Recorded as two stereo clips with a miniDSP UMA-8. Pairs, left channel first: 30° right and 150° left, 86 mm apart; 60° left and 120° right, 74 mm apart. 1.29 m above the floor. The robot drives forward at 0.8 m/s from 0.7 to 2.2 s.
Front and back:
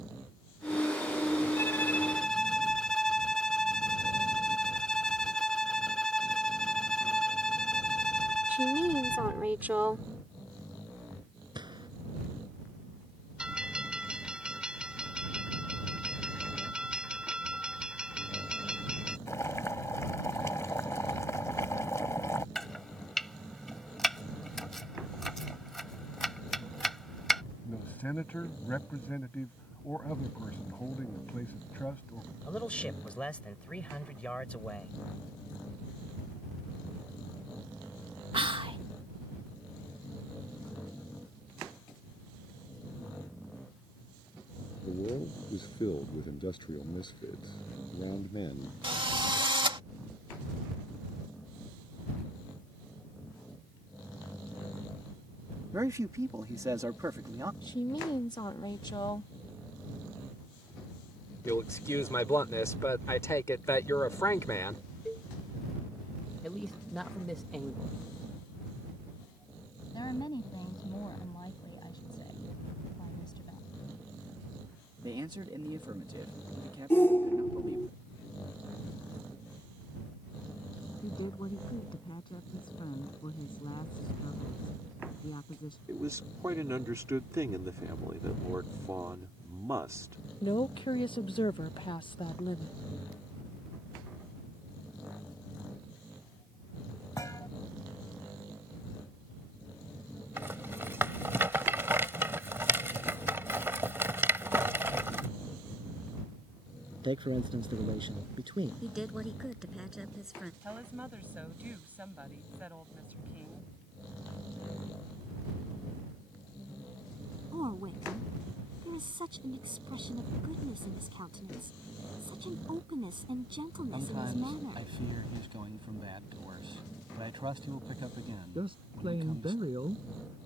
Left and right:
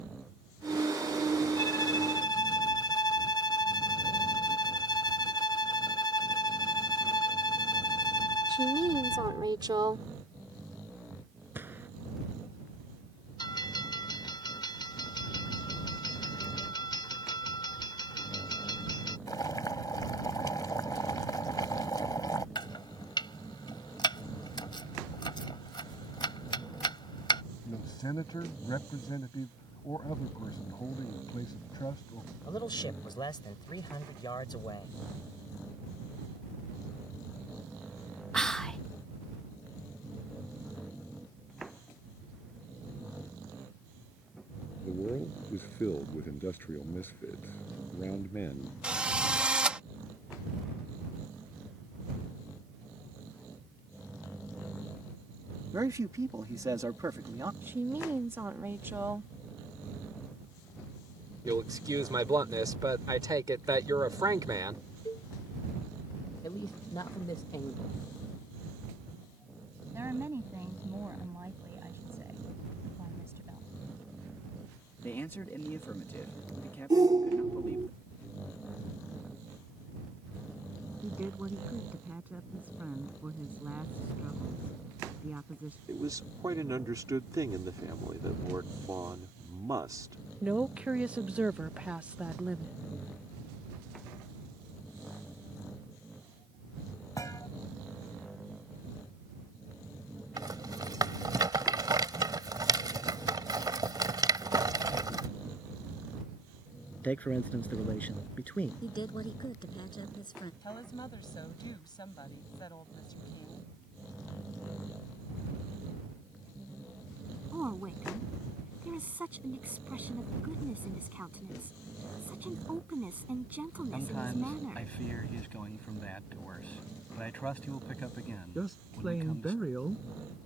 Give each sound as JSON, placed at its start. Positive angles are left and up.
{"t": 1.6, "sound": "a violin", "azimuth_deg": 30}
{"t": 8.5, "sound": "a woman speaking", "azimuth_deg": -140}
{"t": 11.6, "sound": "a gunshot", "azimuth_deg": 180}
{"t": 13.4, "sound": "a bell", "azimuth_deg": 70}
{"t": 19.3, "sound": "boiling", "azimuth_deg": 25}
{"t": 22.6, "sound": "chopping", "azimuth_deg": 60}
{"t": 27.6, "sound": "a man speaking", "azimuth_deg": 40}
{"t": 32.5, "sound": "a man speaking", "azimuth_deg": 45}
{"t": 38.3, "sound": "whispering", "azimuth_deg": 145}
{"t": 44.8, "sound": "a man speaking", "azimuth_deg": 0}
{"t": 48.8, "sound": "a drill", "azimuth_deg": 165}
{"t": 55.7, "sound": "a man speaking", "azimuth_deg": -160}
{"t": 57.6, "sound": "a woman speaking", "azimuth_deg": -60}
{"t": 61.5, "sound": "a man speaking", "azimuth_deg": -85}
{"t": 65.0, "sound": "a cowbell", "azimuth_deg": 60}
{"t": 66.4, "sound": "a man speaking", "azimuth_deg": 60}
{"t": 69.9, "sound": "a woman speaking", "azimuth_deg": -65}
{"t": 75.0, "sound": "a man speaking", "azimuth_deg": 120}
{"t": 76.9, "sound": "a shout", "azimuth_deg": -95}
{"t": 81.0, "sound": "a woman speaking", "azimuth_deg": -50}
{"t": 85.9, "sound": "a man speaking", "azimuth_deg": -155}
{"t": 90.4, "sound": "a woman speaking", "azimuth_deg": -45}
{"t": 97.2, "sound": "a thud", "azimuth_deg": 20}
{"t": 100.4, "sound": "a rattle", "azimuth_deg": -145}
{"t": 107.0, "sound": "a man speaking", "azimuth_deg": 130}
{"t": 108.8, "sound": "a woman speaking", "azimuth_deg": 65}
{"t": 110.6, "sound": "a woman speaking", "azimuth_deg": 80}
{"t": 117.5, "sound": "a woman speaking", "azimuth_deg": 170}
{"t": 123.9, "sound": "a man speaking", "azimuth_deg": 130}
{"t": 128.6, "sound": "a man speaking", "azimuth_deg": 150}